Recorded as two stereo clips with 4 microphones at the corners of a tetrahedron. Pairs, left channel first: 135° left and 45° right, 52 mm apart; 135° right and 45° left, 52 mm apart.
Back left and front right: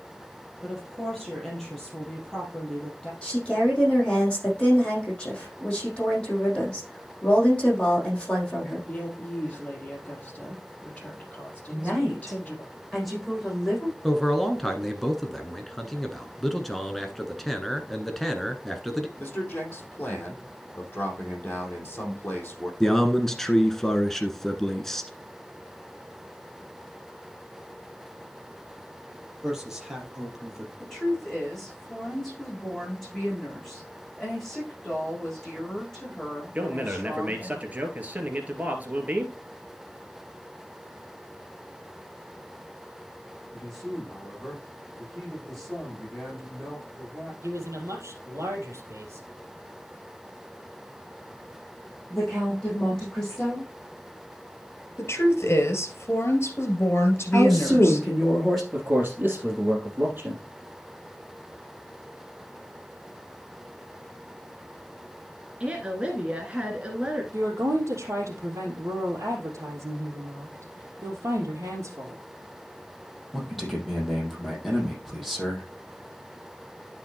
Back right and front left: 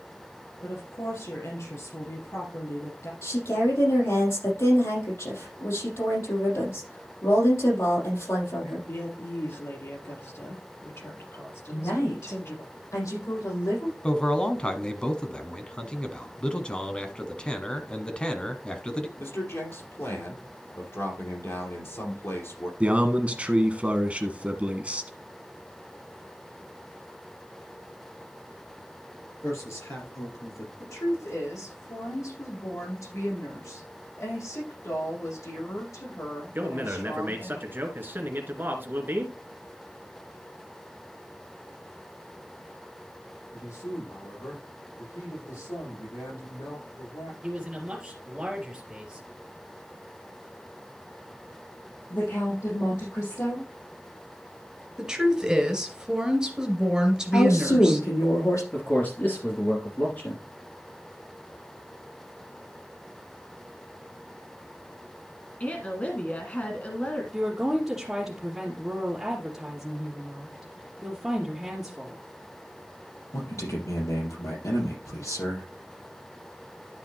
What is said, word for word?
But of course your interests will be properly looked at. She carried in her hands a thin handkerchief, which she tore into ribbons, rolled into a ball, and flung from her. Be at ease, Lady Augusta, returned Constance. Night. And you go to Liverpool? Over a long time, they both of them went hunting about. Little John after the tanner, and the tanner after the... Mister Jenks' plan of dropping him down in some place where... The almond tree flourisheth at least. Versus half open for... The truth is, Florence was born to be a nurse, and a sick doll was dearer to her... You'll admit I never made such a joke as sending it to Bob's will be. Soon, however, the heat of the sun began to melt the wax. He was in a much larger space. The Count of Monte Cristo? The truth is, Florence was born to be How a nurse. How soon can your horse... Of course, this was the work of Lottchen. Aunt Olivia had a letter. If you are going to try to prevent rural advertising, he remarked, you'll find your hands full. I want you to give me a name for my enemy, please, sir.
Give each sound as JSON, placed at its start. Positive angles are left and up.
{"t": 0.6, "sound": "a woman speaking", "azimuth_deg": -140, "distance_m": 3.0}
{"t": 3.2, "sound": "a woman speaking", "azimuth_deg": -155, "distance_m": 5.0}
{"t": 8.9, "sound": "a woman speaking", "azimuth_deg": -160, "distance_m": 3.5}
{"t": 11.7, "sound": "a woman speaking", "azimuth_deg": -135, "distance_m": 6.5}
{"t": 14.0, "sound": "a man speaking", "azimuth_deg": -145, "distance_m": 1.1}
{"t": 19.2, "sound": "a man speaking", "azimuth_deg": -170, "distance_m": 3.5}
{"t": 22.8, "sound": "a man speaking", "azimuth_deg": 60, "distance_m": 1.3}
{"t": 29.4, "sound": "a man speaking", "azimuth_deg": -125, "distance_m": 3.5}
{"t": 30.8, "sound": "a woman speaking", "azimuth_deg": -140, "distance_m": 6.5}
{"t": 36.5, "sound": "a man speaking", "azimuth_deg": 5, "distance_m": 2.0}
{"t": 43.5, "sound": "a man speaking", "azimuth_deg": -140, "distance_m": 7.0}
{"t": 47.4, "sound": "a man speaking", "azimuth_deg": -30, "distance_m": 3.0}
{"t": 52.1, "sound": "a woman speaking", "azimuth_deg": -145, "distance_m": 5.0}
{"t": 55.0, "sound": "a woman speaking", "azimuth_deg": 120, "distance_m": 1.8}
{"t": 57.3, "sound": "a woman speaking", "azimuth_deg": -135, "distance_m": 5.5}
{"t": 58.7, "sound": "a man speaking", "azimuth_deg": -95, "distance_m": 3.0}
{"t": 65.6, "sound": "a woman speaking", "azimuth_deg": -100, "distance_m": 1.5}
{"t": 67.3, "sound": "a woman speaking", "azimuth_deg": -35, "distance_m": 3.0}
{"t": 73.3, "sound": "a man speaking", "azimuth_deg": -135, "distance_m": 4.0}